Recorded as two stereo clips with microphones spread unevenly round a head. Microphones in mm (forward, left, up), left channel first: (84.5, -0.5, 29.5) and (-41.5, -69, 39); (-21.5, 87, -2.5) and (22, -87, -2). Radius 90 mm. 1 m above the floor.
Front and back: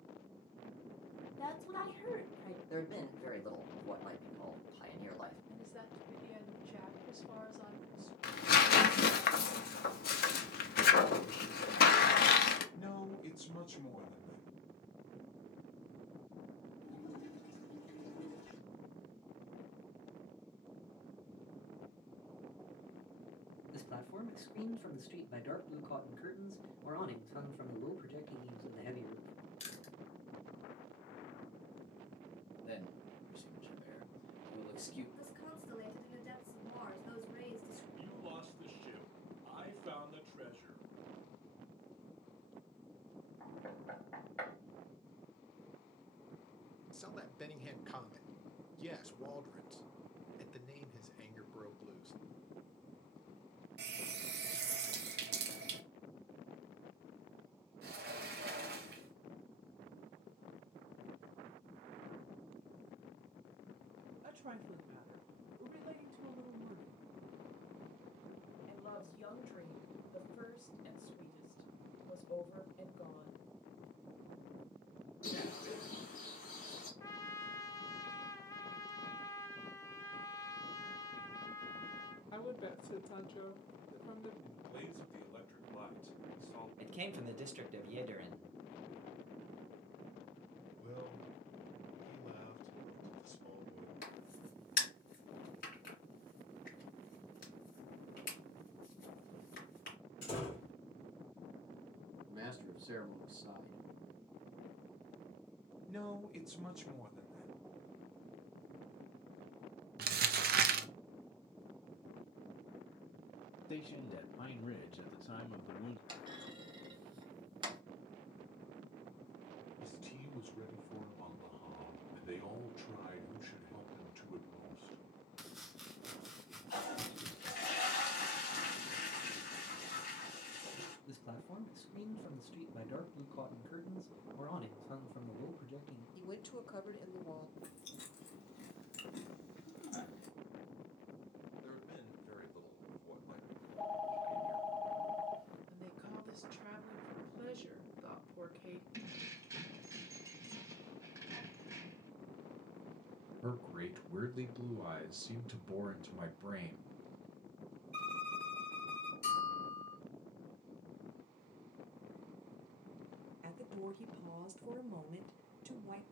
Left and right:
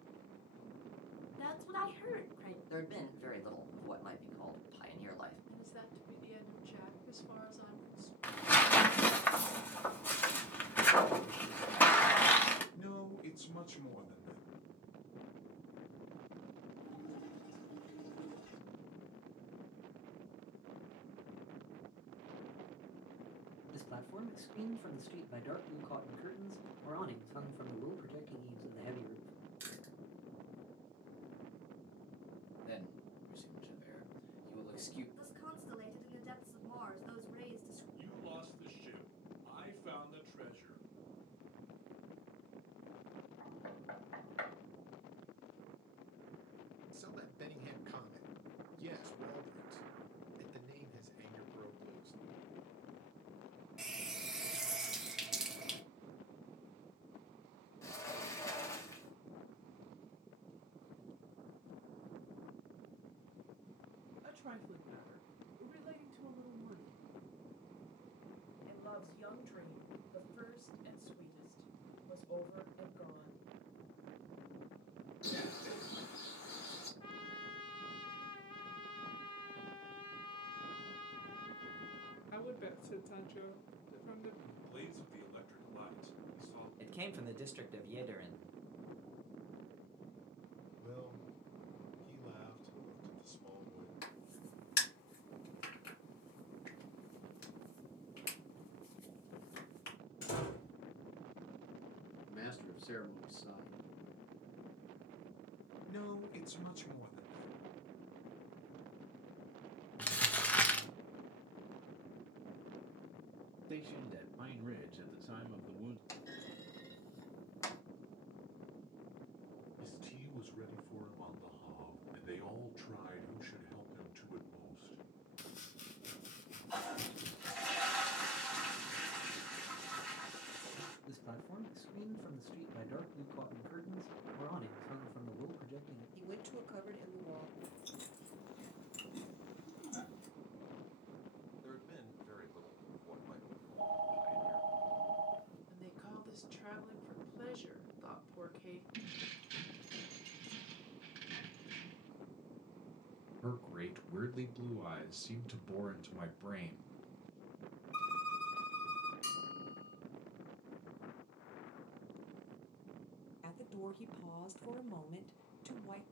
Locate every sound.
1.4 s a woman speaking: 95° left, 0.8 m
2.7 s a man speaking: 100° left, 1.5 m
5.5 s a woman speaking: 125° left, 1.3 m
8.2 s tearing paper: 25° left, 0.6 m
12.8 s a man speaking: 90° left, 1.6 m
16.8 s a splash: 80° left, 2 m
23.7 s a man speaking: 50° left, 1.9 m
29.6 s chewing: straight ahead, 1.1 m
32.6 s a man speaking: 65° left, 1.9 m
35.2 s a woman speaking: 35° left, 3 m
38.0 s a man speaking: 105° right, 1.4 m
43.4 s knocking: 110° left, 1.3 m
46.9 s a man speaking: 55° right, 0.9 m
53.8 s a running tap: 165° right, 0.7 m
57.8 s a sliding door: 175° left, 0.7 m
64.2 s a woman speaking: 125° right, 0.6 m
68.7 s a woman speaking: 65° left, 1.7 m
75.2 s a bird: 70° left, 2.5 m
77.0 s a trumpet: 65° left, 0.8 m
82.3 s a woman speaking: 75° left, 0.8 m
84.4 s a man speaking: 105° left, 1.9 m
86.8 s a man speaking: 150° right, 1.1 m
90.8 s a man speaking: 65° left, 3 m
94.0 s a crack: 70° left, 2.5 m
100.2 s a door slam: 85° left, 2.5 m
102.3 s a man speaking: 150° left, 1.7 m
105.9 s a man speaking: 120° left, 1.0 m
110.0 s crumpling: 175° right, 0.5 m
113.7 s a man speaking: 15° right, 0.6 m
116.1 s a clunk: 170° left, 0.8 m
119.8 s a man speaking: 90° left, 2.5 m
125.4 s chopping: 115° left, 0.6 m
126.7 s a toilet flushing: 15° left, 1.5 m
131.1 s a man speaking: 35° left, 0.9 m
136.2 s a woman speaking: 25° right, 0.9 m
137.6 s chewing: 45° left, 1.1 m
141.6 s a man speaking: 20° left, 1.2 m
143.6 s a phone ringing: 65° right, 0.9 m
145.7 s a woman speaking: 170° right, 1.5 m
148.9 s keys jangling: 85° right, 0.5 m
153.4 s a man speaking: 170° right, 0.9 m
157.9 s a violin: 175° left, 1.6 m
159.2 s a bell: 65° left, 1.9 m
163.4 s a woman speaking: 165° left, 0.8 m